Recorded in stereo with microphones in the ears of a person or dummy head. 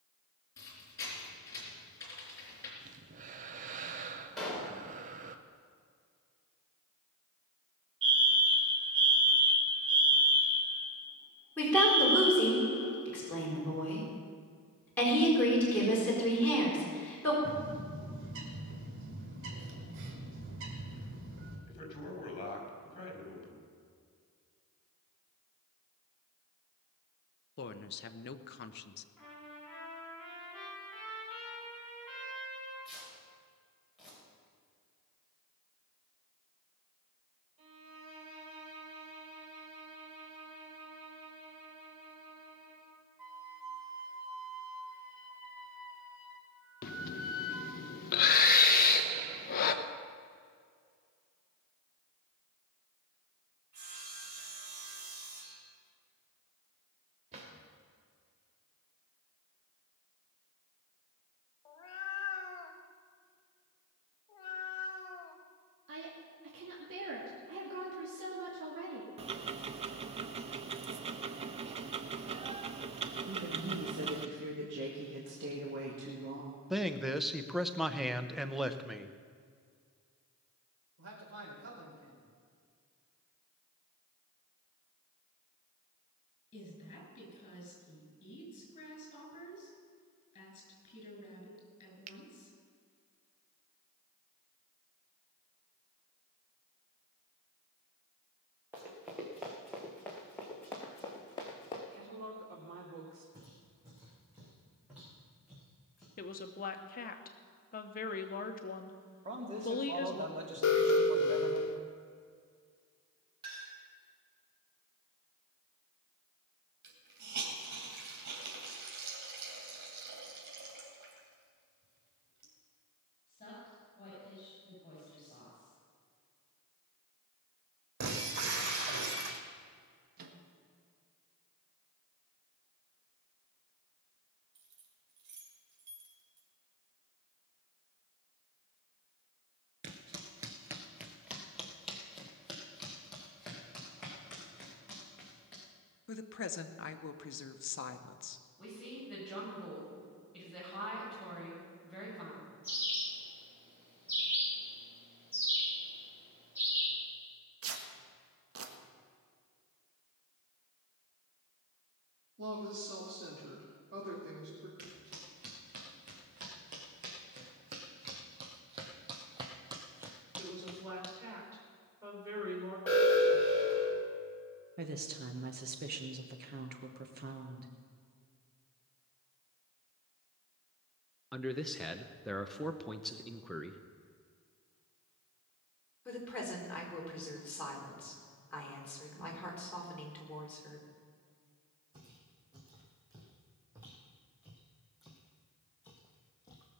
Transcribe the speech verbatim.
"We found the woozy," explained the boy, "and he agreed to give us the three hairs, but..." If our door were locked, pry it open. Foreigners have no conscience. Saying this, he pressed my hand and left me. We'll have to find a coupling pin. Is that because he eats grasshoppers? Asked Peter Rabbit at once. Catalog of my books. It was a black cat, a very large one. From this Bully is that legislation for the government. Stuffed whitefish with oyster sauce. For the present, I will preserve silence. We see the jungle. It is a high aquarium, very calm. Love is self-centered. Other things for... It was a black cat, a very large... By this time, my suspicions of the Count were profound. Under this head, there are four points of inquiry. For the present, I will preserve silence, I answered, my heart softening towards her.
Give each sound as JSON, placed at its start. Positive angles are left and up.
{"t": 0.6, "sound": "a squeak", "side_deg": 15, "distance_m": 3.5}
{"t": 2.8, "sound": "breathing", "side_deg": -45, "distance_m": 0.8}
{"t": 4.4, "sound": "a pop", "side_deg": 0, "distance_m": 4.0}
{"t": 8.0, "sound": "a fire alarm", "side_deg": -35, "distance_m": 4.5}
{"t": 11.6, "sound": "a woman speaking", "side_deg": 5, "distance_m": 4.5}
{"t": 17.4, "sound": "a bird", "side_deg": -70, "distance_m": 2.5}
{"t": 21.7, "sound": "a man speaking", "side_deg": 25, "distance_m": 5.5}
{"t": 27.6, "sound": "a woman speaking", "side_deg": 45, "distance_m": 0.7}
{"t": 29.2, "sound": "a trumpet", "side_deg": 0, "distance_m": 7.0}
{"t": 32.9, "sound": "tearing paper", "side_deg": -5, "distance_m": 6.0}
{"t": 37.6, "sound": "a violin", "side_deg": -35, "distance_m": 3.0}
{"t": 43.2, "sound": "a flute", "side_deg": -5, "distance_m": 4.5}
{"t": 46.8, "sound": "breathing", "side_deg": 40, "distance_m": 0.8}
{"t": 53.7, "sound": "sawing", "side_deg": -55, "distance_m": 2.5}
{"t": 57.3, "sound": "a drawer", "side_deg": -40, "distance_m": 3.5}
{"t": 61.6, "sound": "a cat meowing", "side_deg": 25, "distance_m": 1.1}
{"t": 65.9, "sound": "a woman speaking", "side_deg": -70, "distance_m": 2.5}
{"t": 69.2, "sound": "ticking", "side_deg": -30, "distance_m": 0.6}
{"t": 73.3, "sound": "a woman speaking", "side_deg": -60, "distance_m": 2.0}
{"t": 76.7, "sound": "a man speaking", "side_deg": -5, "distance_m": 0.7}
{"t": 81.0, "sound": "a man speaking", "side_deg": -85, "distance_m": 3.5}
{"t": 86.5, "sound": "a woman speaking", "side_deg": 30, "distance_m": 6.5}
{"t": 92.1, "sound": "a finger snap", "side_deg": -40, "distance_m": 0.8}
{"t": 98.7, "sound": "running footsteps", "side_deg": -15, "distance_m": 4.0}
{"t": 101.9, "sound": "a woman speaking", "side_deg": -55, "distance_m": 3.0}
{"t": 103.3, "sound": "footsteps", "side_deg": -25, "distance_m": 5.5}
{"t": 106.2, "sound": "a woman speaking", "side_deg": 40, "distance_m": 0.9}
{"t": 109.2, "sound": "a man speaking", "side_deg": -35, "distance_m": 2.5}
{"t": 110.6, "sound": "an alarm", "side_deg": 85, "distance_m": 1.1}
{"t": 113.4, "sound": "a clink", "side_deg": -30, "distance_m": 5.5}
{"t": 116.8, "sound": "a hiss", "side_deg": -60, "distance_m": 3.5}
{"t": 123.3, "sound": "a woman speaking", "side_deg": 25, "distance_m": 6.5}
{"t": 128.0, "sound": "breaking glass", "side_deg": -60, "distance_m": 4.0}
{"t": 130.2, "sound": "a microwave", "side_deg": -55, "distance_m": 1.6}
{"t": 134.6, "sound": "keys jangling", "side_deg": -65, "distance_m": 3.5}
{"t": 139.8, "sound": "footsteps", "side_deg": -20, "distance_m": 1.2}
{"t": 146.1, "sound": "a woman speaking", "side_deg": 55, "distance_m": 0.8}
{"t": 148.6, "sound": "a woman speaking", "side_deg": -5, "distance_m": 6.5}
{"t": 152.6, "sound": "a bird", "side_deg": -15, "distance_m": 6.0}
{"t": 157.6, "sound": "tearing paper", "side_deg": -80, "distance_m": 1.6}
{"t": 162.4, "sound": "a woman speaking", "side_deg": -65, "distance_m": 2.5}
{"t": 164.8, "sound": "footsteps", "side_deg": -50, "distance_m": 5.0}
{"t": 170.4, "sound": "a woman speaking", "side_deg": -20, "distance_m": 3.5}
{"t": 172.9, "sound": "an alarm", "side_deg": 5, "distance_m": 7.0}
{"t": 174.8, "sound": "a woman speaking", "side_deg": -50, "distance_m": 1.3}
{"t": 181.3, "sound": "a man speaking", "side_deg": -5, "distance_m": 0.6}
{"t": 186.1, "sound": "a woman speaking", "side_deg": 5, "distance_m": 4.0}
{"t": 191.9, "sound": "footsteps", "side_deg": -30, "distance_m": 4.0}